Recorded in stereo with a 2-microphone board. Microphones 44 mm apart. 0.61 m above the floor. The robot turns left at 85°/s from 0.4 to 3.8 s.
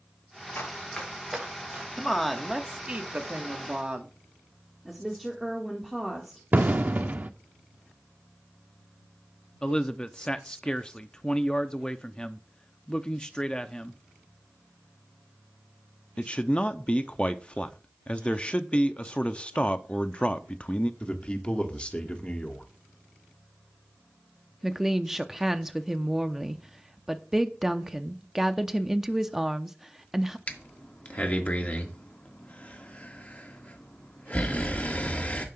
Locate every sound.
0.6 s running footsteps: 55° left (ahead or behind), 5 m; by 1.9 s 55° right (ahead or behind), 3.5 m
2.0 s a woman speaking: 25° left, 1.2 m; by 4.1 s 130° right, 1.2 m
4.8 s a woman speaking: 5° right (ahead or behind), 1.5 m
6.5 s an explosion: 40° right (ahead or behind), 0.6 m
9.6 s a man speaking: 20° left (ahead or behind), 0.6 m
16.2 s a man speaking: 25° left (ahead or behind), 0.6 m
21.0 s a man speaking: 25° left (ahead or behind), 1.4 m
24.6 s a woman speaking: 10° right (ahead or behind), 0.7 m
30.5 s breathing: 35° left (ahead or behind), 1.5 m